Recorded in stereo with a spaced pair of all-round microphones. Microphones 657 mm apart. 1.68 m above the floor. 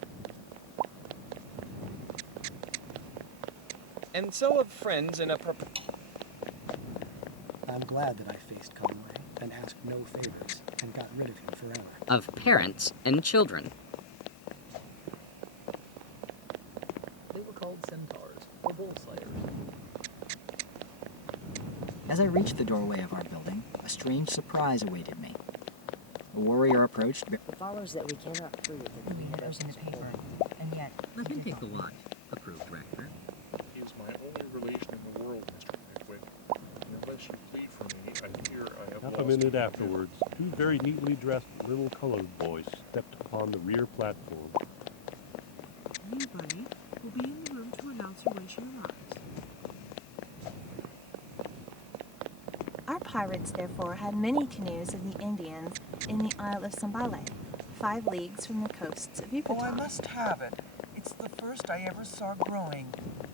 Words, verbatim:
And so have friends in a purpose. I'm glad that I faced Conway and asked no favors and got rid of him forever. Of parents and children. They were called centaurs, or bull slayers. As I reached the doorway of our building, a strange surprise awaited me. A warrior approached. It follows that we cannot prove that the leaders in the paper, and yet. Let me take the watch, approved Rector. He is my only relation in the world, Mister Pickwick. Unless you plead for me, I fear I have Half lost a minute afterwards, two very neatly dressed little colored boys stepped upon the rear platform. Anybody will be in the room to announce her when she arrives. Our pirates, therefore, had many canoes of the Indians in the Isle of Sambale, five leagues from the coasts of Yucatan. Oh, I must have it. It's the first I ever saw growing.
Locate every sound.
4.1 s a man speaking: 55° right (ahead or behind)
5.8 s sawing: 10° right (ahead or behind)
7.7 s a man speaking: 35° right (ahead or behind)
12.1 s a man speaking: 20° left (ahead or behind)
17.3 s a man speaking: 65° right (ahead or behind)
22.1 s a man speaking: 30° left (ahead or behind)
27.5 s a man speaking: 5° left (ahead or behind)
29.1 s a woman speaking: 35° right (ahead or behind)
31.1 s a man speaking: 15° left (ahead or behind)
33.7 s a man speaking: 80° left
39.0 s a man speaking: 50° left (ahead or behind)
46.0 s a woman speaking: 20° left (ahead or behind)
52.9 s a woman speaking: centre (ahead or behind)
59.5 s a woman speaking: 45° right (ahead or behind)